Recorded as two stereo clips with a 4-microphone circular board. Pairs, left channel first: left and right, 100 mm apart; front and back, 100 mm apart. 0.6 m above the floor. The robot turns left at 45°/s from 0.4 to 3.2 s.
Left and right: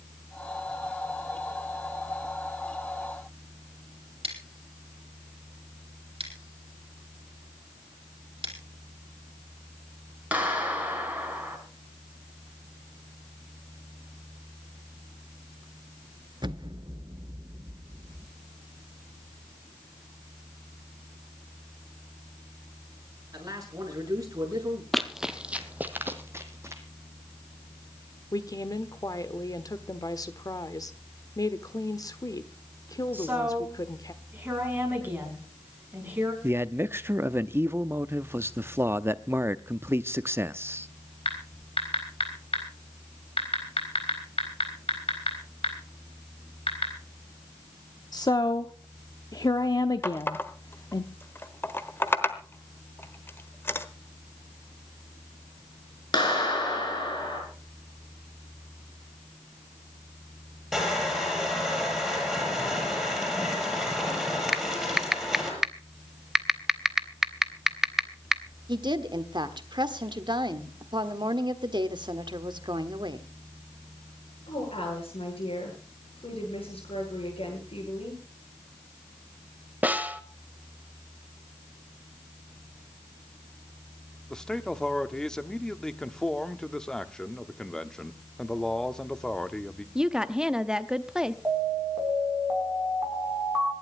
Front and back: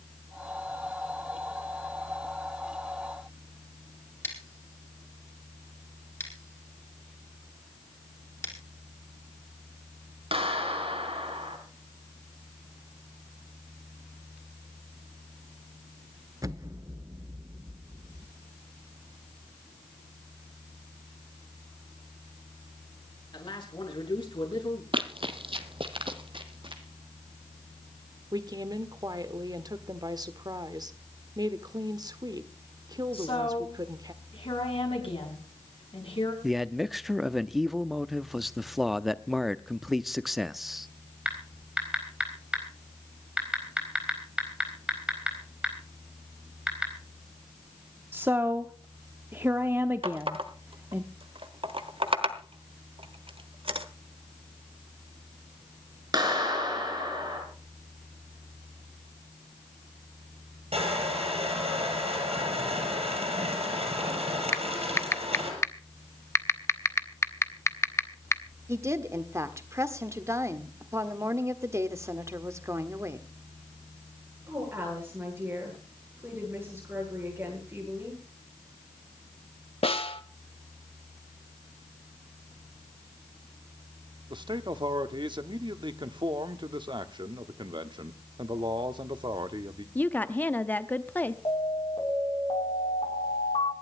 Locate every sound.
4.2 s scissors: 65° right, 4 m
10.3 s a clap: 165° right, 3.5 m
16.4 s an explosion: 130° right, 1.1 m
23.3 s a man speaking: 35° right, 7 m
24.9 s running footsteps: 175° left, 1.0 m; by 26.8 s 150° right, 1.7 m
28.3 s a woman speaking: 140° left, 1.3 m
33.1 s a woman speaking: 20° right, 6 m
36.4 s a man speaking: 95° right, 0.6 m
41.2 s typing on a keyboard: 100° left, 4 m
48.1 s a woman speaking: 120° left, 0.8 m
50.0 s a running tap: 155° left, 1.2 m
56.1 s a clap: 135° left, 7 m
60.7 s crushing: straight behind, 7.5 m
64.5 s typing on a keyboard: 10° right, 1.0 m
68.7 s a woman speaking: 120° right, 1.4 m
74.5 s a woman speaking: 115° left, 10 m
79.8 s a snare drum: 15° right, 1.2 m
84.3 s a man speaking: 170° left, 1.0 m
90.0 s a woman speaking: 25° right, 0.9 m
91.5 s an alarm: 20° right, 6.5 m